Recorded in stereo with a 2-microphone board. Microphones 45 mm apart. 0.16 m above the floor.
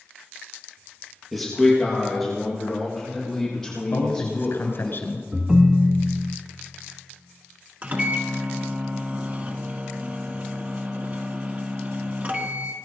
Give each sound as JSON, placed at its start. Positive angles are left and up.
{"t": 1.3, "sound": "a man speaking", "side_deg": 0, "distance_m": 4.0}
{"t": 3.9, "sound": "a man speaking", "side_deg": 55, "distance_m": 2.5}
{"t": 5.3, "sound": "a ringtone", "side_deg": -15, "distance_m": 0.6}
{"t": 7.8, "sound": "a microwave", "side_deg": -40, "distance_m": 1.2}